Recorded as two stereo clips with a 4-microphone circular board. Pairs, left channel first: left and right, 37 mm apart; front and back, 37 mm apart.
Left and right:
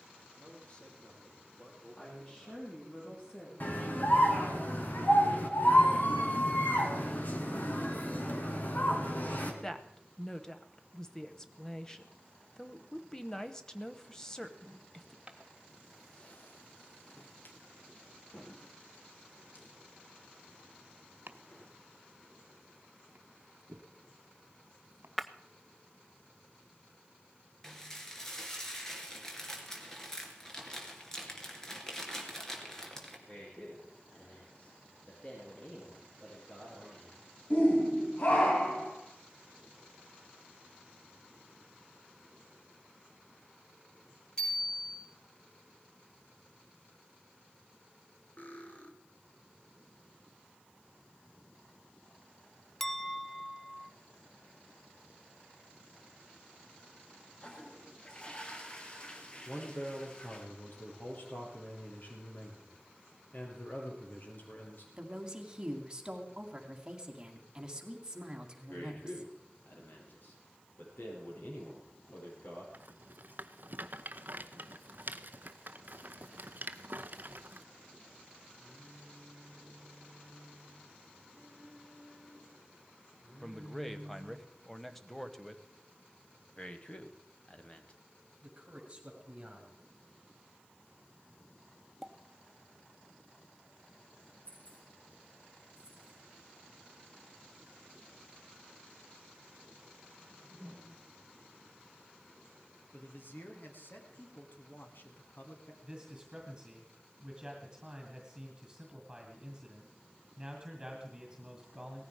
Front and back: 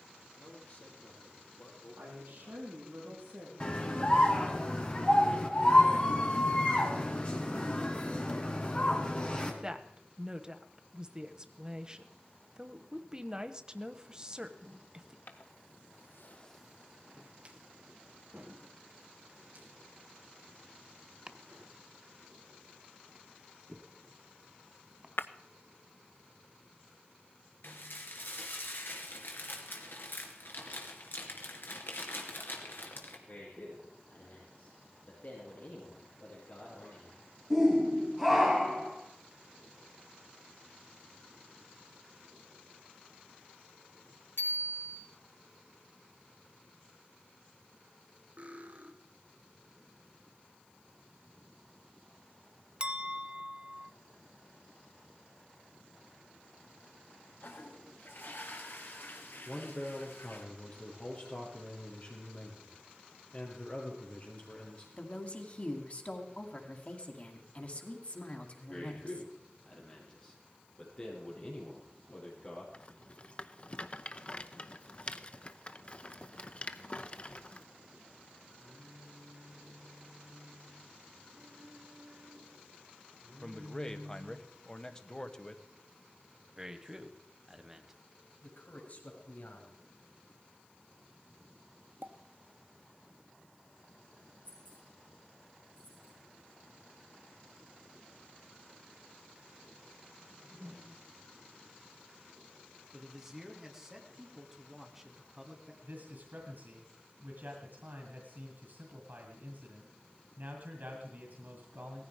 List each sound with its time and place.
0.3 s a man speaking: 25° left, 6 m
1.9 s a woman speaking: 145° left, 9 m
3.6 s a scream: 55° left, 3 m
9.6 s a woman speaking: 140° left, 1.0 m
15.3 s footsteps: 30° right, 1.5 m; by 21.7 s 135° left, 7.5 m
21.3 s chopping: 105° right, 0.9 m
25.2 s breaking glass: straight ahead, 0.5 m
27.6 s dishes clattering: 10° left, 2.5 m
33.3 s a man speaking: 30° left, 6.5 m
37.5 s a shout: 95° left, 2 m
44.4 s a bicycle bell: 20° left, 5 m
48.4 s cutlery clinking: 135° left, 1.8 m
52.8 s a clink: 170° left, 0.6 m
57.4 s a toilet flushing: 25° left, 1.9 m
59.5 s a man speaking: 50° left, 5 m
65.0 s a woman speaking: 30° right, 2 m
68.7 s a man speaking: 60° left, 6.5 m
72.7 s a rattle: 55° right, 0.6 m
78.6 s singing: 155° left, 8 m
83.4 s a man speaking: 10° left, 1.0 m
86.6 s a man speaking: 110° left, 1.2 m
88.4 s a man speaking: 25° right, 4 m
92.0 s a pop: 170° right, 1.2 m
94.5 s keys jangling: 35° left, 7 m
100.2 s a whoosh: 130° left, 10 m
102.9 s a man speaking: 100° left, 2.5 m
105.8 s a man speaking: 165° right, 2.5 m